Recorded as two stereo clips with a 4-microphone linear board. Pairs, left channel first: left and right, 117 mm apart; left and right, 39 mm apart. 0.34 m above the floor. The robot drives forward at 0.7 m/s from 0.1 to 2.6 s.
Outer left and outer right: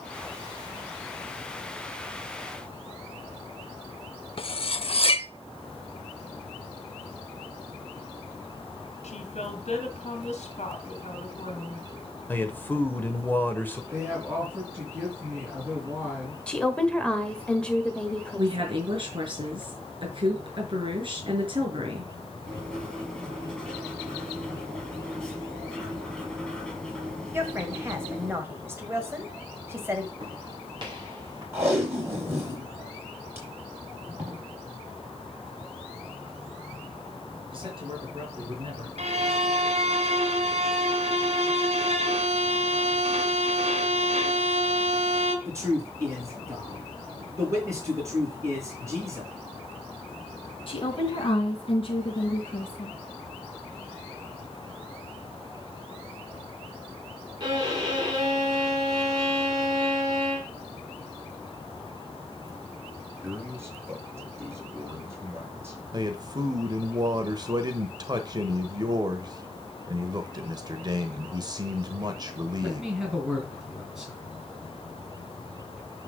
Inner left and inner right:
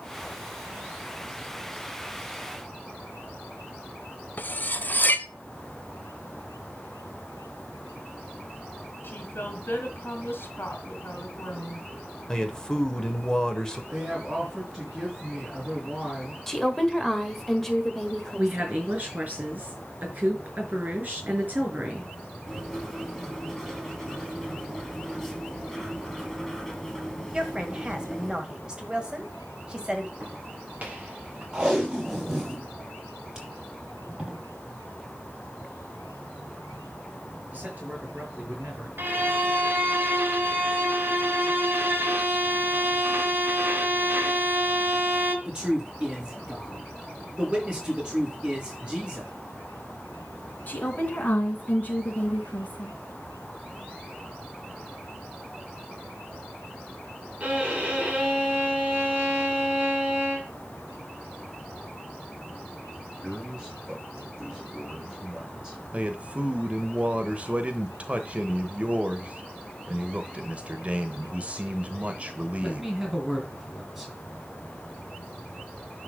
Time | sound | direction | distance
4.4 | cutlery clinking | 50° left (ahead or behind) | 0.7 m
9.0 | a woman speaking | 65° left (ahead or behind) | 3 m
12.3 | a man speaking | 15° left (ahead or behind) | 1.4 m
13.9 | a woman speaking | 20° right (ahead or behind) | 4.5 m
16.5 | a woman speaking | 10° left (ahead or behind) | 1.5 m
18.4 | a woman speaking | 45° right (ahead or behind) | 5 m
22.5 | writing | 5° left (ahead or behind) | 3.5 m
27.3 | a woman speaking | 20° right (ahead or behind) | 2 m
30.2 | footsteps | 40° right (ahead or behind) | 5 m
31.5 | tape being pulled | 20° right (ahead or behind) | 6.5 m
37.5 | a man speaking | 45° right (ahead or behind) | 5 m
39.0 | a violin | 65° right (ahead or behind) | 1.8 m
45.5 | a man speaking | 25° right (ahead or behind) | 5.5 m
50.7 | a woman speaking | 50° left (ahead or behind) | 3 m
57.4 | a violin | 35° right (ahead or behind) | 4.5 m
63.2 | a man speaking | 20° right (ahead or behind) | 4.5 m
65.9 | a man speaking | 35° right (ahead or behind) | 1.1 m
72.6 | a man speaking | 5° right (ahead or behind) | 5 m